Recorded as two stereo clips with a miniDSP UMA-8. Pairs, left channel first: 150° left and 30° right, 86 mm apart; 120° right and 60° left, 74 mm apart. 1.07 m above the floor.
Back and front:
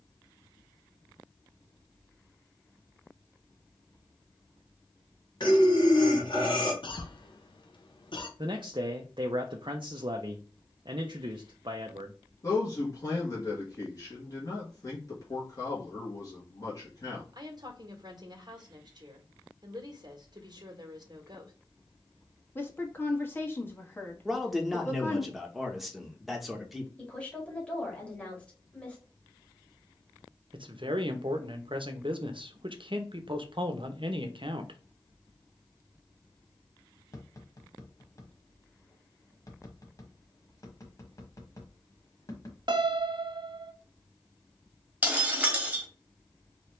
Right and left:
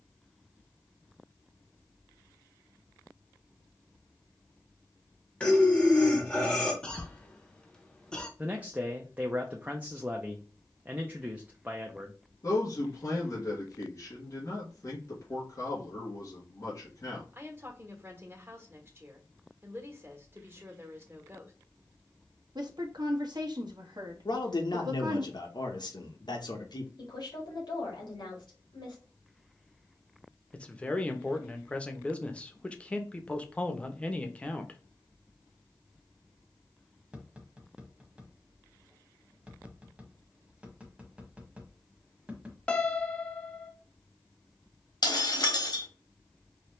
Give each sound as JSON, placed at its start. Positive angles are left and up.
{"t": 5.4, "sound": "breathing", "azimuth_deg": 170, "distance_m": 2.0}
{"t": 6.8, "sound": "a cough", "azimuth_deg": 165, "distance_m": 0.8}
{"t": 8.4, "sound": "a man speaking", "azimuth_deg": -10, "distance_m": 0.6}
{"t": 12.4, "sound": "a man speaking", "azimuth_deg": -165, "distance_m": 1.7}
{"t": 17.3, "sound": "a woman speaking", "azimuth_deg": 0, "distance_m": 1.3}
{"t": 22.6, "sound": "a woman speaking", "azimuth_deg": 85, "distance_m": 1.3}
{"t": 24.2, "sound": "a man speaking", "azimuth_deg": -120, "distance_m": 1.1}
{"t": 27.0, "sound": "a woman speaking", "azimuth_deg": -135, "distance_m": 2.0}
{"t": 30.5, "sound": "a man speaking", "azimuth_deg": -45, "distance_m": 0.8}
{"t": 37.1, "sound": "tapping", "azimuth_deg": 130, "distance_m": 1.2}
{"t": 42.7, "sound": "a piano", "azimuth_deg": -45, "distance_m": 0.6}
{"t": 45.0, "sound": "breaking glass", "azimuth_deg": -105, "distance_m": 1.2}